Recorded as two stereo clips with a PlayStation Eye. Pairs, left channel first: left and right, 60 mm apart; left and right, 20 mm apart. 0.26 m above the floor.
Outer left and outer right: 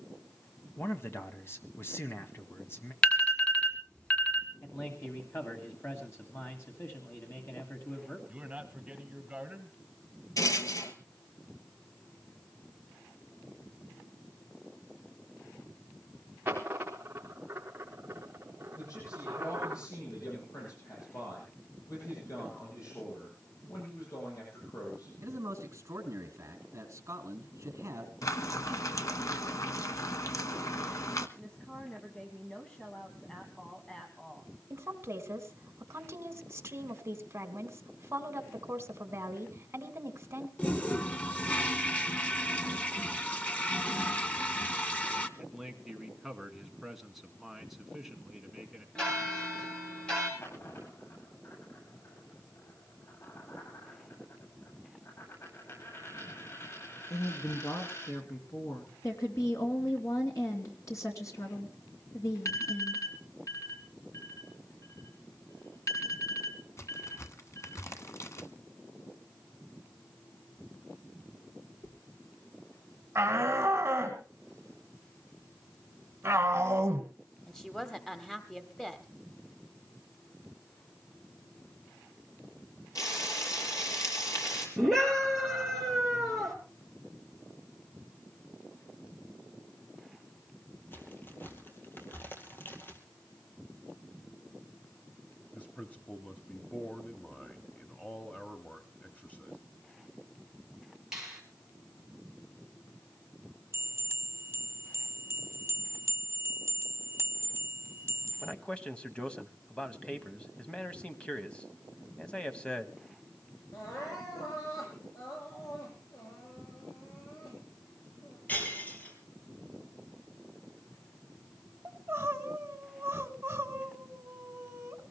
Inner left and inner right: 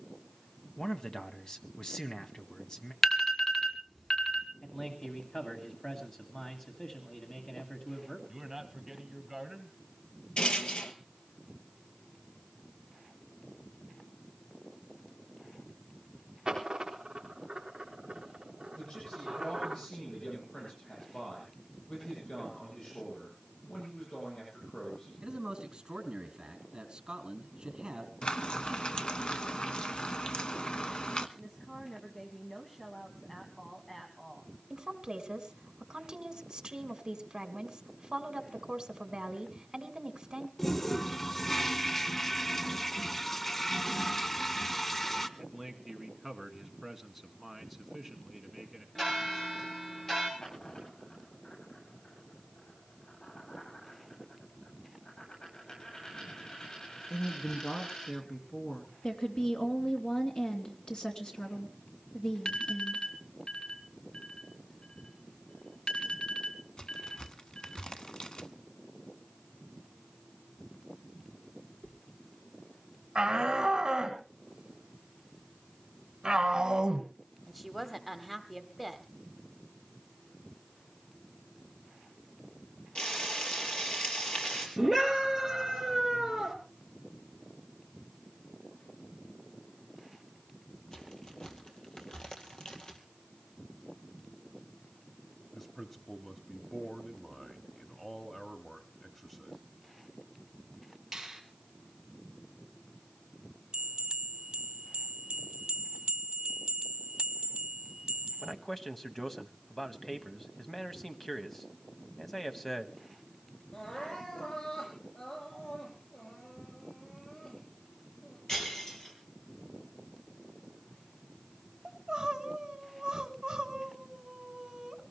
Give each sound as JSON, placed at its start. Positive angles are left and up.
{"t": 0.8, "sound": "a man speaking", "side_deg": 45, "distance_m": 1.6}
{"t": 3.0, "sound": "an alarm", "side_deg": 20, "distance_m": 1.9}
{"t": 4.6, "sound": "a man speaking", "side_deg": 45, "distance_m": 1.9}
{"t": 8.3, "sound": "a man speaking", "side_deg": -20, "distance_m": 1.5}
{"t": 10.4, "sound": "a rattle", "side_deg": 75, "distance_m": 1.5}
{"t": 16.4, "sound": "a dropped coin", "side_deg": -30, "distance_m": 4.0}
{"t": 18.8, "sound": "a man speaking", "side_deg": 65, "distance_m": 9.5}
{"t": 25.2, "sound": "a man speaking", "side_deg": -50, "distance_m": 3.0}
{"t": 28.2, "sound": "frying", "side_deg": 70, "distance_m": 1.2}
{"t": 31.4, "sound": "a woman speaking", "side_deg": 15, "distance_m": 1.7}
{"t": 34.7, "sound": "a woman speaking", "side_deg": -45, "distance_m": 2.5}
{"t": 40.6, "sound": "a toilet flushing", "side_deg": 25, "distance_m": 1.0}
{"t": 45.4, "sound": "a man speaking", "side_deg": -5, "distance_m": 2.0}
{"t": 49.0, "sound": "a bell", "side_deg": 15, "distance_m": 8.0}
{"t": 50.4, "sound": "a dropped coin", "side_deg": 60, "distance_m": 9.0}
{"t": 57.1, "sound": "a woman speaking", "side_deg": 65, "distance_m": 2.5}
{"t": 59.0, "sound": "a woman speaking", "side_deg": 65, "distance_m": 3.0}
{"t": 62.5, "sound": "an alarm", "side_deg": 65, "distance_m": 2.5}
{"t": 66.8, "sound": "a crack", "side_deg": 55, "distance_m": 1.0}
{"t": 71.8, "sound": "a whoosh", "side_deg": 50, "distance_m": 4.5}
{"t": 73.2, "sound": "a shout", "side_deg": -45, "distance_m": 2.0}
{"t": 77.5, "sound": "a woman speaking", "side_deg": 10, "distance_m": 1.0}
{"t": 83.0, "sound": "frying", "side_deg": 75, "distance_m": 5.0}
{"t": 84.8, "sound": "a scream", "side_deg": 5, "distance_m": 6.5}
{"t": 90.9, "sound": "a crack", "side_deg": 35, "distance_m": 2.5}
{"t": 95.5, "sound": "a man speaking", "side_deg": 25, "distance_m": 1.0}
{"t": 101.1, "sound": "a finger snap", "side_deg": -10, "distance_m": 5.0}
{"t": 103.7, "sound": "a bell", "side_deg": -50, "distance_m": 0.7}
{"t": 108.4, "sound": "a man speaking", "side_deg": 15, "distance_m": 1.3}
{"t": 113.7, "sound": "crying", "side_deg": 80, "distance_m": 8.5}
{"t": 118.5, "sound": "breaking glass", "side_deg": 25, "distance_m": 4.0}
{"t": 121.8, "sound": "crying", "side_deg": -40, "distance_m": 2.5}